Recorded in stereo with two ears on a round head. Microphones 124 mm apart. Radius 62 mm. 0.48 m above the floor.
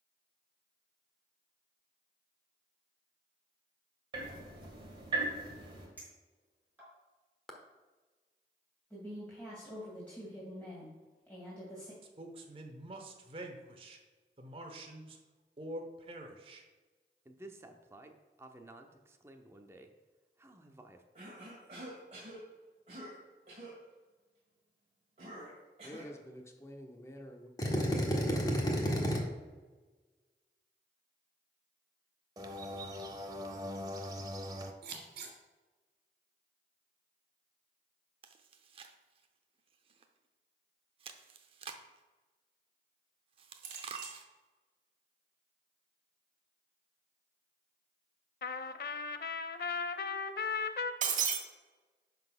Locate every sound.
4.1 s ticking: 35° right (ahead or behind), 2 m
6.0 s a clink: 10° right (ahead or behind), 4.5 m
7.5 s a clap: 5° left (ahead or behind), 1.1 m
8.9 s a woman speaking: 10° left (ahead or behind), 2.5 m
12.0 s a man speaking: 40° right (ahead or behind), 1.2 m
17.2 s a man speaking: 20° right (ahead or behind), 0.7 m
21.1 s a cough: 50° right (ahead or behind), 2 m
25.8 s a man speaking: 20° left (ahead or behind), 0.9 m
27.6 s a drill: 25° left (ahead or behind), 1.3 m
32.4 s a bird: 30° right (ahead or behind), 0.8 m
34.8 s scissors: 80° right, 1.8 m
38.2 s chewing: 40° right (ahead or behind), 0.7 m
43.6 s a clink: 60° right (ahead or behind), 1.6 m
48.4 s a trumpet: 70° left (ahead or behind), 0.5 m
51.0 s breaking glass: 55° right (ahead or behind), 1.4 m